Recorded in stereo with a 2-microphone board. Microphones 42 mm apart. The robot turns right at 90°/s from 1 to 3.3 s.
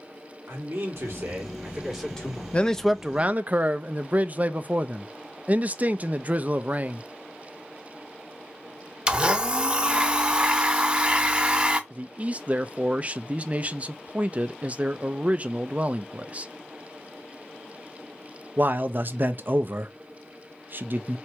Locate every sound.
0.5 s a man speaking: 95° right, 2.5 m; by 2.4 s 35° left, 2.5 m
2.5 s a man speaking: 145° left, 0.5 m; by 7.0 s 145° right, 0.5 m
9.1 s a blender: 25° right (ahead or behind), 0.7 m
11.9 s a man speaking: 35° right (ahead or behind), 0.5 m
18.6 s a man speaking: 50° right (ahead or behind), 0.6 m